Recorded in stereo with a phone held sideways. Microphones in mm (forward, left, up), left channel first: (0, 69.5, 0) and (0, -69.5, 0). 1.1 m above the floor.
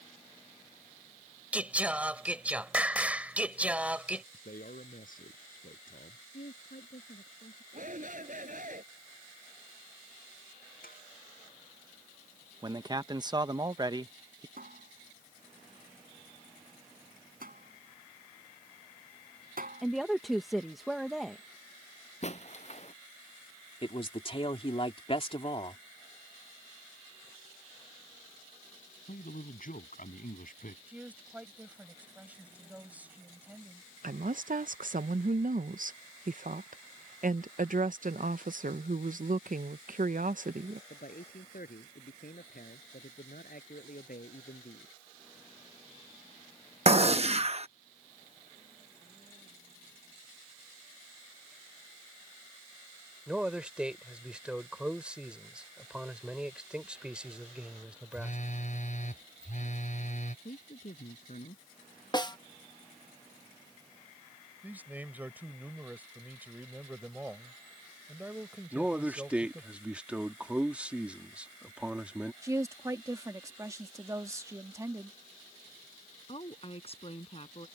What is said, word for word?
Good job, good job, good job, good... They are a message, spoke Tom. He is quite different, expensive. When the captain saw them already, he... And the other two cities, where are they? It was the tale he liked best of all. Played a little joke on the English pig. Used quite different expressions to those she intended. I must ask someone who knows, he thought, and addressed an officer who was looking with curiosity. But by eighteen thirty, it became apparent that it did not accurately obey even these. No other state has bestowed closed seasons upon as many extinct species of game as Nebraska. Please forgive me, Colonel. These names are too numerous for me to remember them all, and I will continue. No other state has bestowed closed seasons upon as many... She used quite different expressions to those she intended. Oh, I explained happily.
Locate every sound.
1.5 s singing: 10° right (ahead or behind)
4.3 s a man speaking: 70° left (ahead or behind)
6.3 s a woman speaking: 70° left (ahead or behind)
7.7 s a shout: 65° right (ahead or behind)
10.8 s a snare drum: 85° left
12.6 s a man speaking: 30° right (ahead or behind)
14.6 s a cupboard door: 80° right
19.8 s a woman speaking: centre (ahead or behind)
22.2 s breaking glass: 50° left (ahead or behind)
23.8 s a man speaking: 40° left (ahead or behind)
29.1 s a man speaking: 70° left (ahead or behind)
30.9 s a woman speaking: 10° right (ahead or behind)
34.0 s a woman speaking: 65° right (ahead or behind)
40.9 s a man speaking: 75° left (ahead or behind)
46.9 s a gunshot: 45° right (ahead or behind)
53.3 s a man speaking: 5° right (ahead or behind)
58.1 s a phone buzzing: 60° left (ahead or behind)
60.5 s a man speaking: 55° left (ahead or behind)
62.1 s a snare drum: 30° left (ahead or behind)
64.6 s a man speaking: 10° right (ahead or behind)
68.7 s a man speaking: 10° right (ahead or behind)
72.4 s a woman speaking: 20° right (ahead or behind)
76.3 s a woman speaking: 40° left (ahead or behind)